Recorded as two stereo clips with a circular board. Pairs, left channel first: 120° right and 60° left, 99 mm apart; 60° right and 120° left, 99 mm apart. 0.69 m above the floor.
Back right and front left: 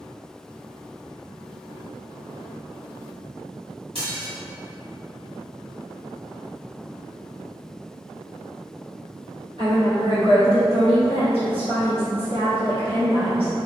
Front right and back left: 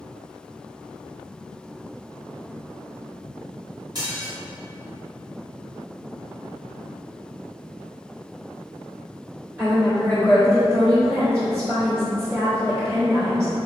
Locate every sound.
4.0 s dishes clattering: 70° left, 1.6 m
9.6 s a woman speaking: 55° left, 1.6 m